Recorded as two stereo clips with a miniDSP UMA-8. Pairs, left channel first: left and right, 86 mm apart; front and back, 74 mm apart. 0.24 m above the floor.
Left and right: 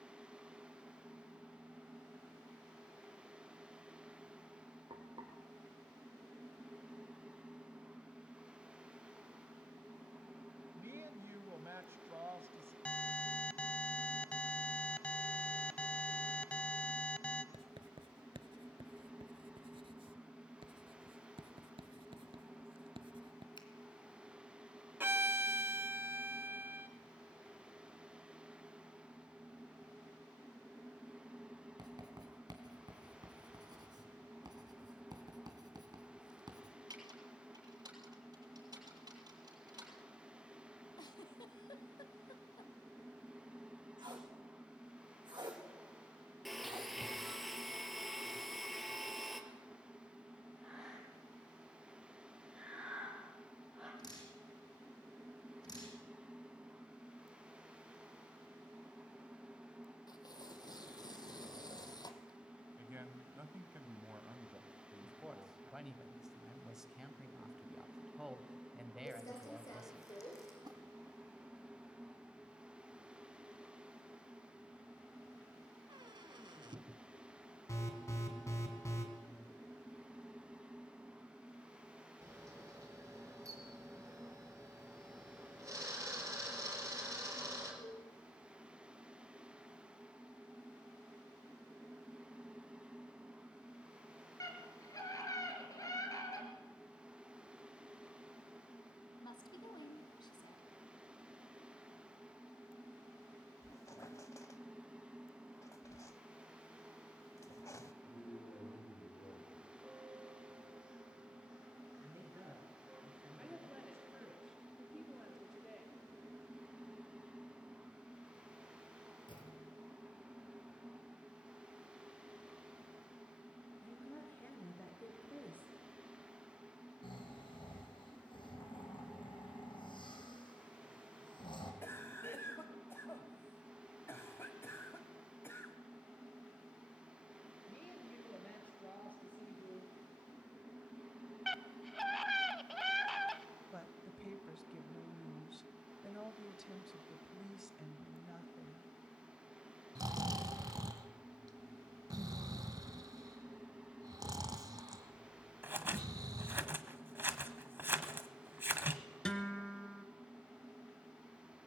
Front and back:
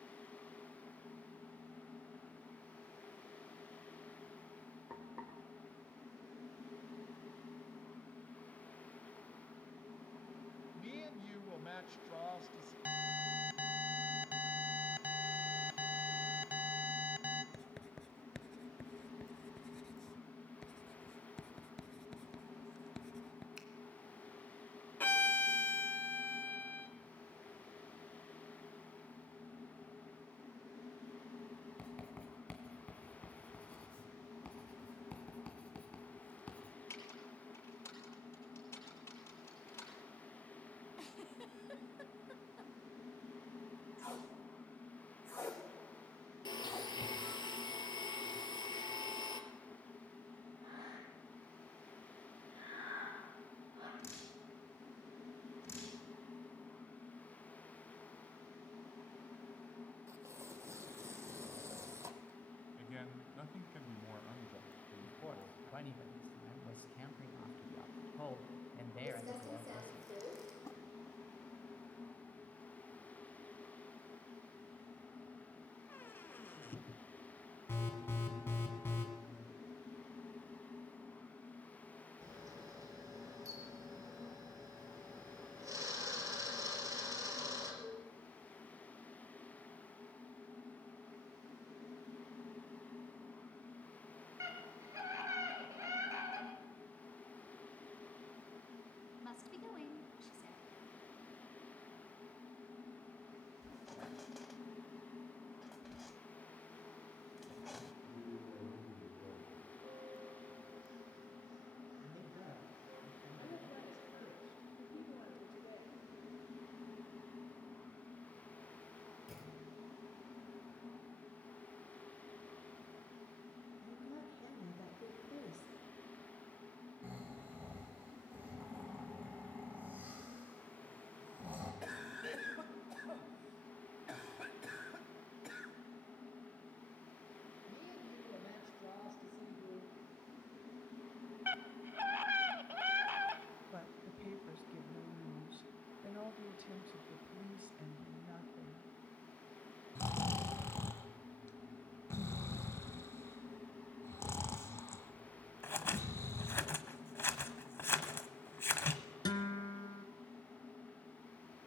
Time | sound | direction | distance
4.9 | frying | 110° right | 4 m
10.8 | a woman speaking | 75° right | 1.1 m
12.8 | an alarm | 150° left | 0.8 m
17.5 | writing | 85° right | 0.6 m
23.6 | a finger snap | 95° left | 2.5 m
25.0 | a violin | 45° right | 1.3 m
31.8 | writing | 70° right | 3 m
36.9 | typing on a keyboard | 55° right | 6.5 m
41.0 | a giggle | 80° left | 0.6 m
44.0 | tape being pulled | 60° right | 5.5 m
46.5 | a blender | straight ahead | 2.5 m
50.6 | breathing | 170° right | 7.5 m
54.0 | dripping | 55° left | 8 m
60.1 | tearing paper | 130° left | 1.8 m
62.8 | a man speaking | 95° right | 1.2 m
65.0 | a man speaking | 15° right | 1.5 m
69.0 | crumpling | 140° left | 5.5 m
70.6 | a splash | 50° right | 6 m
75.9 | a squeak | 65° right | 0.7 m
77.7 | an alarm | 45° left | 3.5 m
82.2 | a camera shutter | 140° right | 6 m
87.8 | a cowbell | 100° left | 7.5 m
94.4 | a scream | 135° left | 5 m
99.2 | a woman speaking | 80° left | 2 m
103.6 | a squeak | 90° left | 0.8 m
108.0 | a man speaking | 120° left | 8 m
109.8 | a bell | 170° right | 8.5 m
112.0 | a man speaking | 150° right | 4.5 m
113.4 | a woman speaking | 5° right | 4.5 m
119.3 | a clunk | 95° left | 4 m
123.8 | a woman speaking | 20° left | 4.5 m
127.0 | snoring | 115° left | 3.5 m
131.8 | a cough | 105° left | 1.5 m
137.7 | a woman speaking | 15° left | 4.5 m
141.5 | a scream | straight behind | 1.0 m
143.7 | a woman speaking | 165° right | 1.1 m
149.9 | snoring | 50° right | 1.3 m
155.6 | scissors | 40° right | 1.1 m
159.2 | a guitar | 10° left | 1.7 m